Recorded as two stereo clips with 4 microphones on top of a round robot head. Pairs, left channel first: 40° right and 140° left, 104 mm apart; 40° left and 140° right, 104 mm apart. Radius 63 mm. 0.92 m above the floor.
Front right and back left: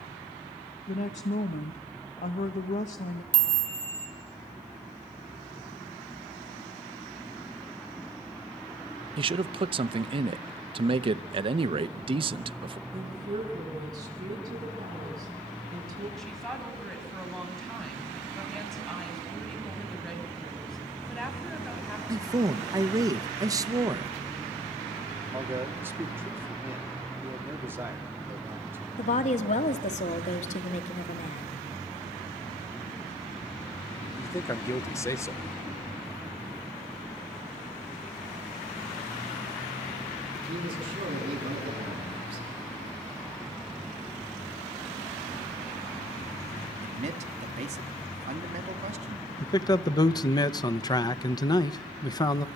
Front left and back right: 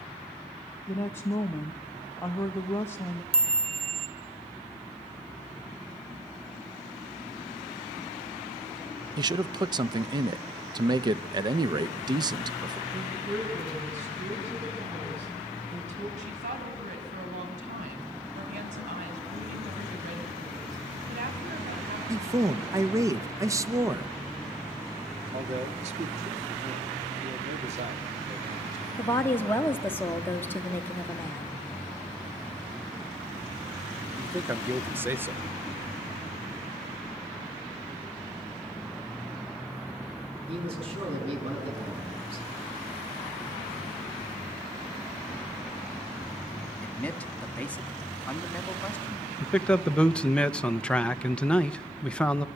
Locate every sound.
0.9 s a woman speaking: 30° right, 1.0 m
3.3 s a chime: 175° right, 3 m
9.2 s a man speaking: 175° left, 0.7 m
12.9 s a woman speaking: 165° right, 9.5 m
16.2 s a woman speaking: 125° right, 5.5 m
22.1 s a man speaking: 175° left, 1.1 m
25.3 s a man speaking: 150° right, 2.5 m
29.0 s a woman speaking: 35° right, 1.8 m
34.1 s a man speaking: 85° right, 0.8 m
40.5 s a man speaking: 175° right, 8.5 m
46.8 s a man speaking: 115° left, 1.4 m
49.4 s a man speaking: 35° right, 0.8 m